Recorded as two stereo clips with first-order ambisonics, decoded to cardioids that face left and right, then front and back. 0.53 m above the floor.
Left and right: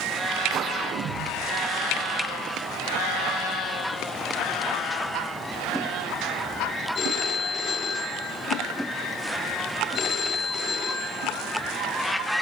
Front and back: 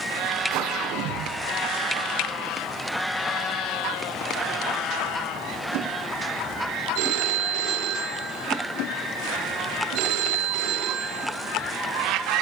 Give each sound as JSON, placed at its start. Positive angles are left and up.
{"t": 0.5, "sound": "a whoosh", "azimuth_deg": -145, "distance_m": 2.0}
{"t": 7.0, "sound": "a phone ringing", "azimuth_deg": 160, "distance_m": 4.0}